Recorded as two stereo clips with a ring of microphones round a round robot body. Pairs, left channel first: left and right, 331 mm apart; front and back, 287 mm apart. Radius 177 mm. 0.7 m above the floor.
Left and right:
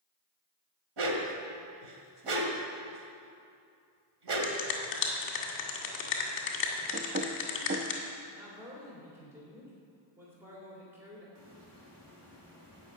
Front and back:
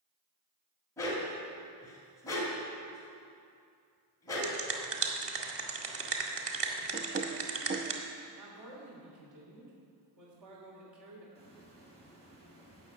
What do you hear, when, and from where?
1.0 s a dog barking: 80° right, 2 m
4.4 s a finger snap: 140° left, 2 m
6.9 s knocking: 140° right, 0.7 m
8.3 s a man speaking: 175° right, 3 m
11.3 s a hiss: 135° right, 5 m